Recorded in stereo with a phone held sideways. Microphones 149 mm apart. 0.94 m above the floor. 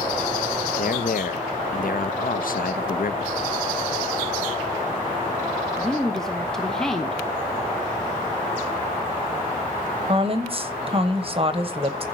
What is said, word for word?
They're there, and they're on our side of the river. You deserve to be hanged. Harlan's tongue sought his lips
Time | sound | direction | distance
0.8 | a man speaking | 70° left (ahead or behind) | 0.6 m
5.8 | a woman speaking | 5° left (ahead or behind) | 0.9 m
10.1 | a woman speaking | 40° right (ahead or behind) | 1.1 m